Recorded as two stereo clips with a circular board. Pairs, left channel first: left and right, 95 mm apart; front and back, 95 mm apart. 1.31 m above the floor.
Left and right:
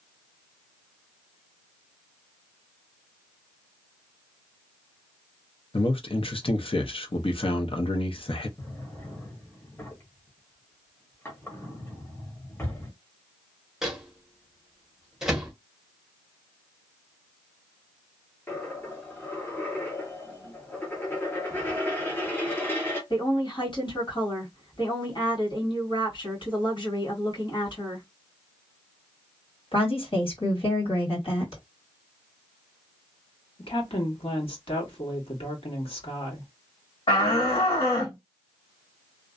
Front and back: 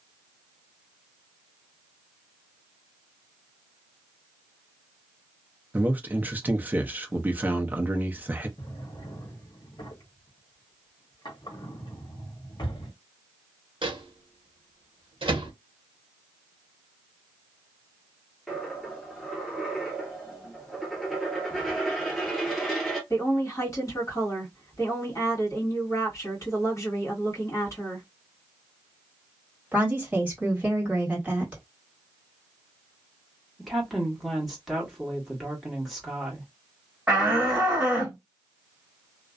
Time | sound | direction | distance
5.7 | a man speaking | 110° left | 0.6 m
8.6 | a drawer | 30° left | 0.9 m
13.8 | a microwave | 175° right | 0.8 m
18.5 | a dropped coin | 85° left | 1.3 m
23.1 | a woman speaking | 55° left | 1.4 m
29.7 | a woman speaking | 105° left | 1.7 m
33.6 | a woman speaking | 90° left | 1.3 m
37.1 | a shout | 105° left | 1.1 m